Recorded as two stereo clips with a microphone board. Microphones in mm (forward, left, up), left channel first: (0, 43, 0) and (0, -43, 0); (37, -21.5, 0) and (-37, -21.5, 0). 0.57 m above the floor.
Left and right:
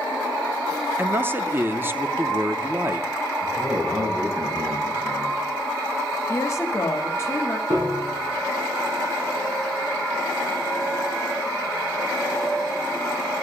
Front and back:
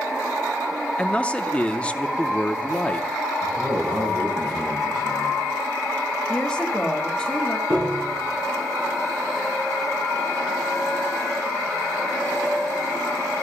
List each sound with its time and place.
1.0 s a man speaking: 60° right, 0.7 m
3.4 s a man speaking: 150° right, 6 m
6.3 s a woman speaking: 75° left, 1.3 m
7.7 s a piano: 130° right, 5.5 m